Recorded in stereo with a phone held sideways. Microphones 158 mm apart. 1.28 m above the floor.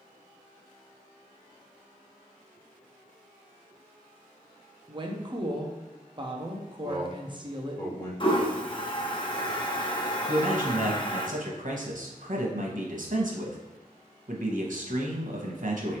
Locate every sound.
4.9 s a woman speaking: 30° right (ahead or behind), 0.7 m
6.8 s a man speaking: 25° left (ahead or behind), 1.0 m
8.2 s a toilet flushing: 35° left (ahead or behind), 0.7 m
10.3 s a man speaking: 60° right (ahead or behind), 0.9 m